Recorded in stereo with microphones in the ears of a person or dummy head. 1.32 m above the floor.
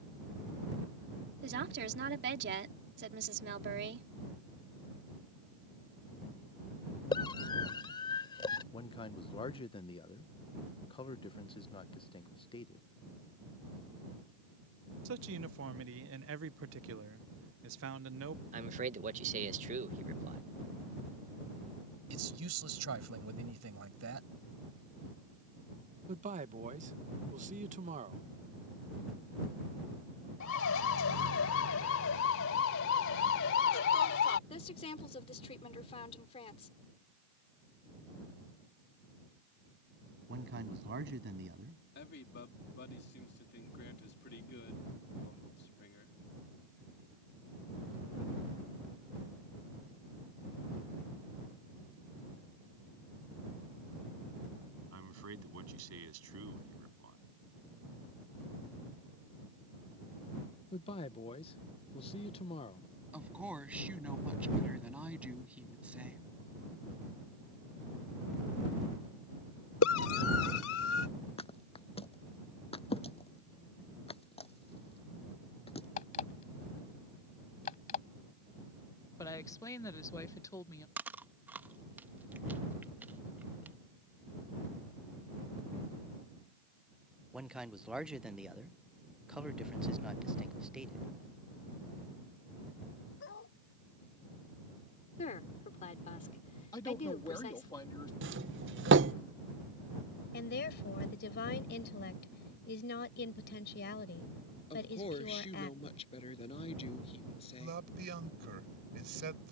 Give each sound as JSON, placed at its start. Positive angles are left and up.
{"t": 1.4, "sound": "a woman speaking", "side_deg": -60}
{"t": 7.1, "sound": "a scream", "side_deg": 25}
{"t": 8.7, "sound": "a man speaking", "side_deg": 30}
{"t": 15.1, "sound": "a man speaking", "side_deg": -70}
{"t": 18.5, "sound": "a man speaking", "side_deg": -40}
{"t": 22.1, "sound": "a man speaking", "side_deg": -85}
{"t": 26.1, "sound": "a man speaking", "side_deg": -40}
{"t": 30.4, "sound": "a siren", "side_deg": 80}
{"t": 34.5, "sound": "a woman speaking", "side_deg": 30}
{"t": 40.3, "sound": "a man speaking", "side_deg": -60}
{"t": 42.0, "sound": "a man speaking", "side_deg": 55}
{"t": 54.9, "sound": "a man speaking", "side_deg": -75}
{"t": 60.7, "sound": "a man speaking", "side_deg": 30}
{"t": 63.1, "sound": "a woman speaking", "side_deg": -5}
{"t": 69.8, "sound": "a scream", "side_deg": 75}
{"t": 71.4, "sound": "a thud", "side_deg": 30}
{"t": 76.0, "sound": "an alarm clock", "side_deg": 40}
{"t": 79.2, "sound": "a woman speaking", "side_deg": 20}
{"t": 81.0, "sound": "chewing", "side_deg": -10}
{"t": 87.3, "sound": "a man speaking", "side_deg": -5}
{"t": 93.2, "sound": "a dog barking", "side_deg": 65}
{"t": 95.2, "sound": "a woman speaking", "side_deg": 40}
{"t": 96.7, "sound": "a woman speaking", "side_deg": 20}
{"t": 98.2, "sound": "a doorbell", "side_deg": -60}
{"t": 100.3, "sound": "a woman speaking", "side_deg": 55}
{"t": 104.7, "sound": "a woman speaking", "side_deg": 30}
{"t": 107.6, "sound": "a man speaking", "side_deg": -55}